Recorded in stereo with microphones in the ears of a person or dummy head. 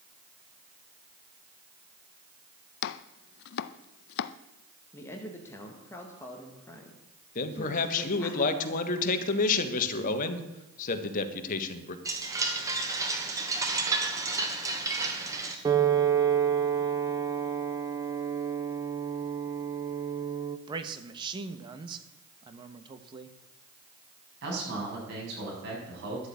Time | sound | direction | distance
2.8 | chopping | 55° left (ahead or behind) | 0.5 m
4.9 | a man speaking | 10° left (ahead or behind) | 1.7 m
7.3 | a man speaking | 40° left (ahead or behind) | 1.4 m
12.1 | a chime | 15° right (ahead or behind) | 1.3 m
15.7 | a piano | 25° right (ahead or behind) | 0.7 m
20.7 | a man speaking | 30° right (ahead or behind) | 1.2 m
24.4 | a man speaking | 60° right (ahead or behind) | 7.5 m